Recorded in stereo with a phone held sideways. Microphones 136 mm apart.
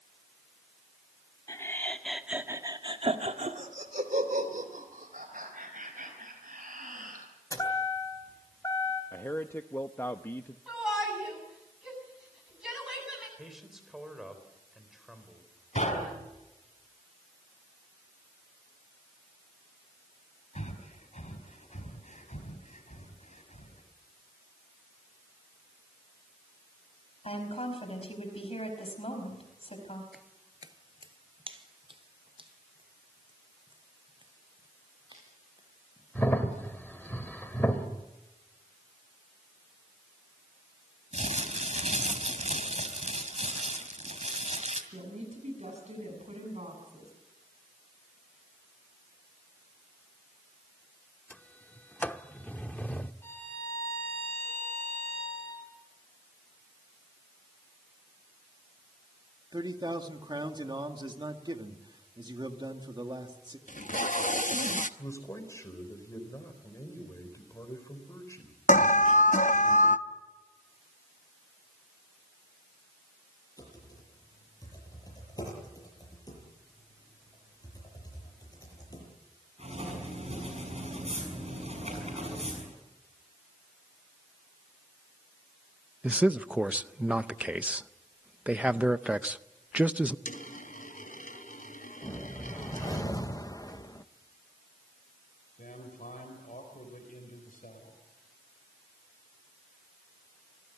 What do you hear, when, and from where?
1.5 s laughter: 25° left (ahead or behind), 2.0 m; by 7.3 s 85° right, 6.5 m
7.5 s a chime: 25° left (ahead or behind), 4 m
9.1 s a man speaking: 15° left (ahead or behind), 0.7 m
10.7 s a shout: 5° right (ahead or behind), 8 m
13.4 s a man speaking: 5° right (ahead or behind), 3.5 m
15.8 s knocking: 55° left (ahead or behind), 4.5 m
20.6 s breathing: 60° left (ahead or behind), 3.5 m
27.2 s a woman speaking: 45° left (ahead or behind), 4.5 m
30.1 s footsteps: 10° right (ahead or behind), 1.0 m; by 37.1 s 35° right (ahead or behind), 8 m
36.1 s a crack: 15° left (ahead or behind), 2 m
41.1 s crumpling: 60° right (ahead or behind), 2 m
44.9 s a woman speaking: 55° right (ahead or behind), 7.5 m
51.3 s a sliding door: 10° left (ahead or behind), 0.7 m
53.2 s a violin: 20° left (ahead or behind), 5.5 m
59.5 s a man speaking: 30° right (ahead or behind), 1.8 m
63.7 s tape being pulled: 70° left (ahead or behind), 0.9 m
65.0 s a man speaking: 20° left (ahead or behind), 4 m
68.7 s an alarm: 65° left (ahead or behind), 0.6 m
73.6 s typing on a keyboard: 30° left (ahead or behind), 8.5 m
79.6 s writing: 50° right (ahead or behind), 6.5 m
86.0 s a man speaking: 10° right (ahead or behind), 0.5 m
90.2 s a dropped coin: 85° left, 3 m
92.0 s a whoosh: 25° left (ahead or behind), 0.8 m
95.6 s a man speaking: 80° left, 4 m